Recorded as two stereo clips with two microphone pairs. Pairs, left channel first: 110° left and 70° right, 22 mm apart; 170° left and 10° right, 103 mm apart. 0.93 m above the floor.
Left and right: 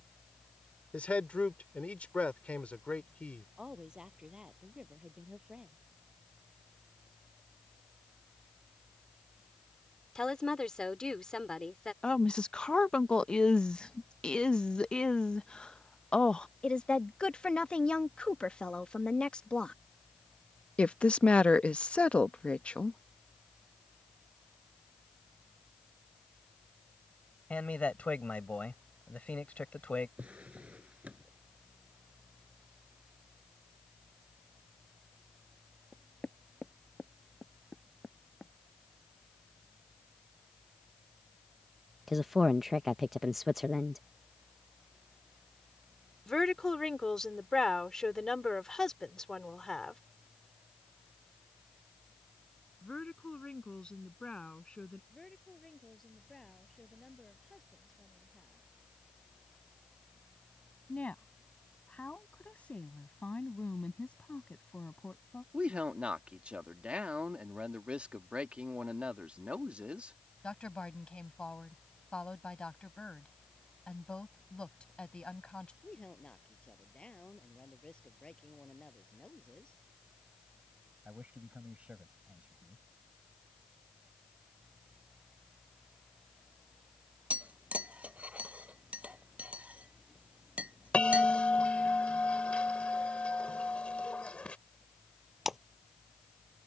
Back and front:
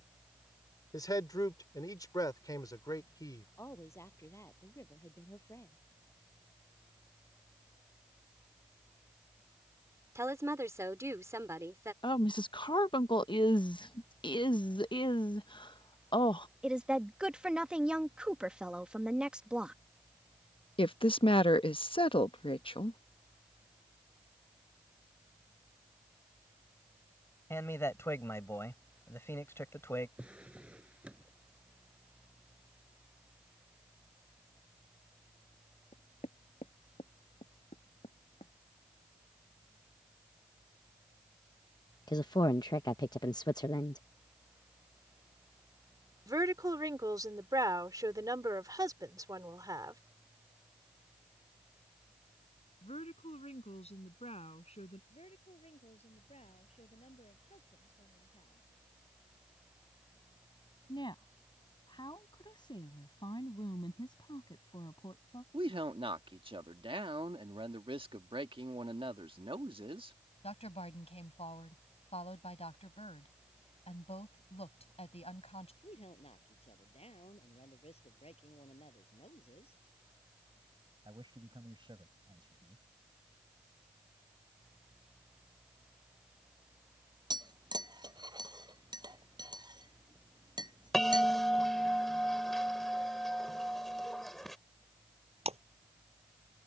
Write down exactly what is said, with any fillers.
His head drooped, and each breath came as a great heave. Always after that, the river had been her friend. Tell his mother so, do, somebody. That oh, Missus Carbuncle is, is, is, oh. It is that good-for-nothing young Cooper fellow from the next block. If this matter is settled, Rachel. Hand me that twig, my boy. The Phoenix took the twig. Tis a foreign trick I picked up in Switzerland. Vertical wrinkles in the brow show the number of husbands one will have. Vertical wrinkles in the brow show the vertical wrinkles in the brow show the number of husbands one will have. Now, how could a sailor find room in his pocket for a portfolio? We don't knock each other down and run the risk of breaking one another's noses. Doctor Barden came forward, followed by Doctor Bird, and both looked at the unconscious. We don't knock each other down and run the risk of breaking one another's noses. I wish to become your servant, answered he.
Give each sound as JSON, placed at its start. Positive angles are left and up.
{"t": 0.9, "sound": "a man speaking", "azimuth_deg": 120}
{"t": 3.6, "sound": "a woman speaking", "azimuth_deg": -125}
{"t": 10.2, "sound": "a woman speaking", "azimuth_deg": 55}
{"t": 12.0, "sound": "a woman speaking", "azimuth_deg": 145}
{"t": 16.6, "sound": "a woman speaking", "azimuth_deg": 70}
{"t": 20.8, "sound": "a woman speaking", "azimuth_deg": 140}
{"t": 27.5, "sound": "a man speaking", "azimuth_deg": 105}
{"t": 30.2, "sound": "a drawer", "azimuth_deg": -85}
{"t": 35.9, "sound": "knocking", "azimuth_deg": 170}
{"t": 42.1, "sound": "a woman speaking", "azimuth_deg": -150}
{"t": 46.3, "sound": "a woman speaking", "azimuth_deg": 45}
{"t": 52.8, "sound": "a woman speaking", "azimuth_deg": 160}
{"t": 55.1, "sound": "a woman speaking", "azimuth_deg": -175}
{"t": 60.9, "sound": "a woman speaking", "azimuth_deg": 125}
{"t": 65.5, "sound": "a woman speaking", "azimuth_deg": -40}
{"t": 70.4, "sound": "a woman speaking", "azimuth_deg": 155}
{"t": 75.8, "sound": "a woman speaking", "azimuth_deg": 150}
{"t": 81.0, "sound": "a man speaking", "azimuth_deg": -50}
{"t": 87.3, "sound": "tapping", "azimuth_deg": -55}
{"t": 90.9, "sound": "a bell", "azimuth_deg": 85}
{"t": 95.5, "sound": "a splash", "azimuth_deg": 10}